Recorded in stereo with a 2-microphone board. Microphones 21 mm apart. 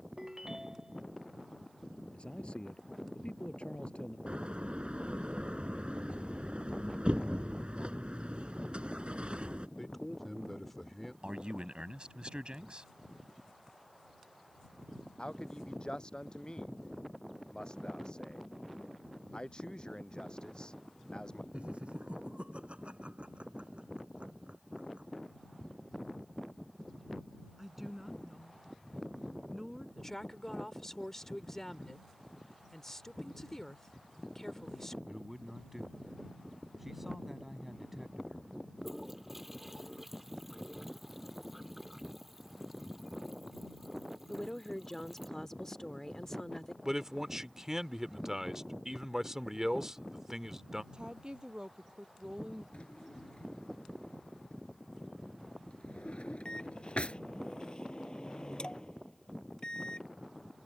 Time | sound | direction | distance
0.2 | a ringtone | 30° right (ahead or behind) | ?
2.1 | a man speaking | 65° left (ahead or behind) | ?
4.3 | a door slam | 65° right (ahead or behind) | ?
9.8 | a man speaking | 10° left (ahead or behind) | ?
11.2 | a man speaking | 60° right (ahead or behind) | ?
15.2 | a man speaking | 50° left (ahead or behind) | ?
21.5 | laughter | 75° right (ahead or behind) | ?
27.6 | a woman speaking | 15° right (ahead or behind) | ?
30.0 | a woman speaking | 20° left (ahead or behind) | ?
35.1 | a man speaking | 10° right (ahead or behind) | ?
38.8 | a toilet flushing | 10° right (ahead or behind) | ?
44.3 | a woman speaking | 20° left (ahead or behind) | ?
46.8 | a man speaking | 30° right (ahead or behind) | ?
50.9 | a woman speaking | 45° right (ahead or behind) | ?
52.7 | a drawer | 75° left (ahead or behind) | ?
56.5 | a microwave | 45° left (ahead or behind) | ?